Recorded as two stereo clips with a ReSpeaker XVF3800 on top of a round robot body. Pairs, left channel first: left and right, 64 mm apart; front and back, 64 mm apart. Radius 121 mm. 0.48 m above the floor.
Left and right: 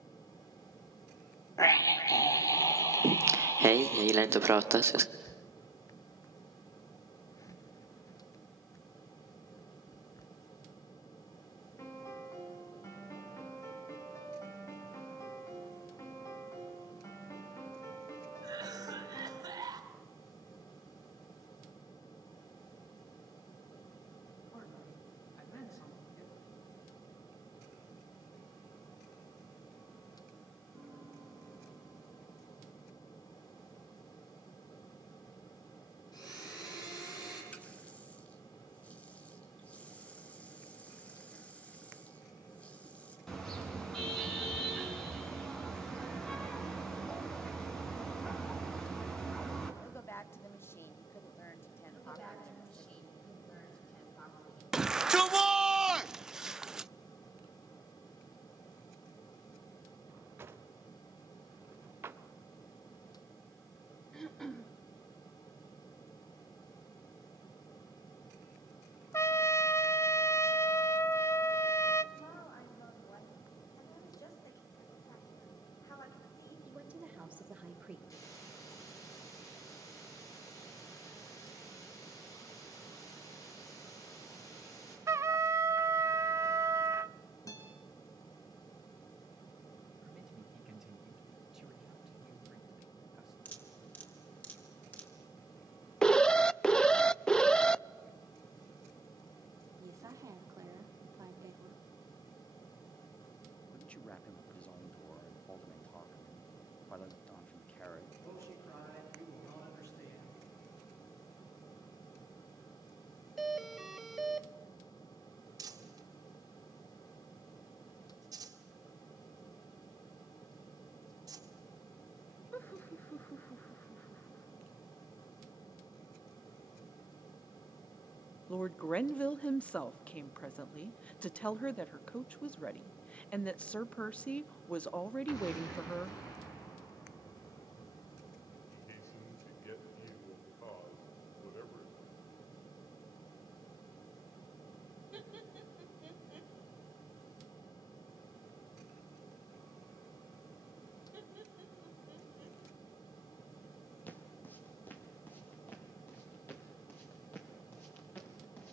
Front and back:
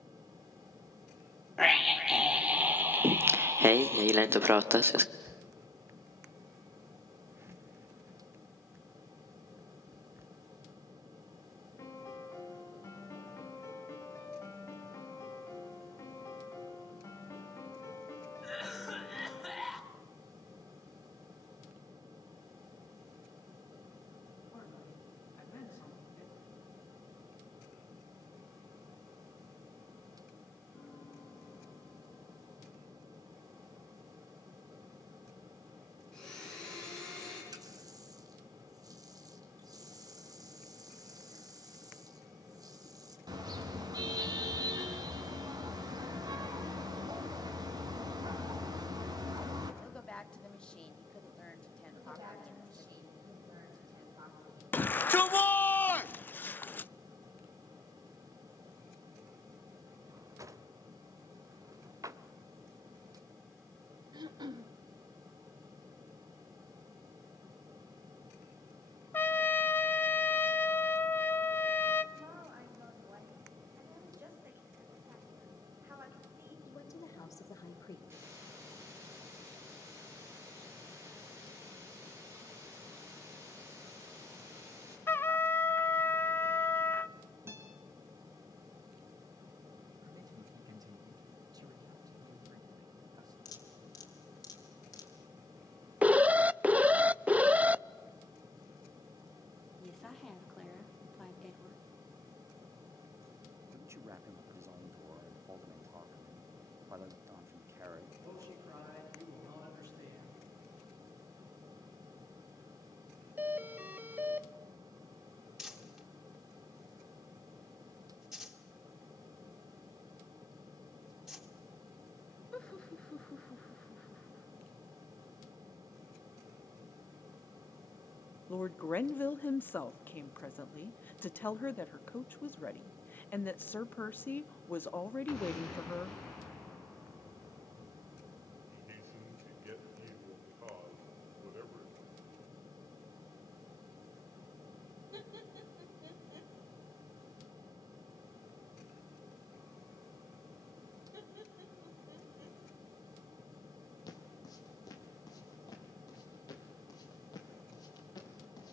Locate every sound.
1.6 s a scream: 85° left, 1.9 m; by 4.0 s 140° left, 3 m
3.0 s singing: 130° right, 1.2 m
5.2 s a squeak: 125° left, 0.6 m
11.8 s a piano: 50° left, 3.5 m
18.4 s a cough: 95° right, 4 m
24.5 s a man speaking: 55° left, 7.5 m
30.7 s a piano: 80° left, 9 m
36.1 s a blender: 80° left, 8 m
37.5 s a running tap: 160° left, 2.5 m
43.3 s a car horn: 170° left, 3.5 m
49.8 s a woman speaking: 65° left, 1.6 m
51.9 s a woman speaking: 165° left, 8 m
54.7 s a shout: 15° right, 0.7 m
60.1 s a drawer: 145° right, 0.9 m
64.1 s throat clearing: 175° left, 0.6 m
69.1 s a trumpet: 55° left, 0.9 m
72.1 s a woman speaking: 125° left, 4.5 m
76.7 s a woman speaking: 20° right, 2.5 m
78.1 s a hiss: 125° left, 9 m
85.1 s a trumpet: 50° right, 1.0 m
87.5 s a guitar: 125° left, 3.5 m
90.0 s a man speaking: 170° right, 3.5 m
93.5 s dripping: 30° left, 5.5 m
96.0 s an alarm: 150° left, 0.5 m
99.8 s a woman speaking: 85° right, 1.7 m
103.7 s a man speaking: 155° left, 1.1 m
108.2 s a man speaking: 140° left, 10 m
113.4 s a doorbell: 175° right, 1.4 m
115.6 s crumpling: 100° right, 4 m
122.5 s laughter: 60° left, 1.3 m
128.5 s a woman speaking: 35° left, 0.8 m
135.3 s an explosion: 80° left, 8 m
138.7 s a man speaking: 130° left, 2.5 m
145.1 s laughter: 160° right, 3 m
151.1 s laughter: 145° right, 4 m
154.1 s footsteps: 25° left, 1.5 m; by 158.7 s 30° left, 5.5 m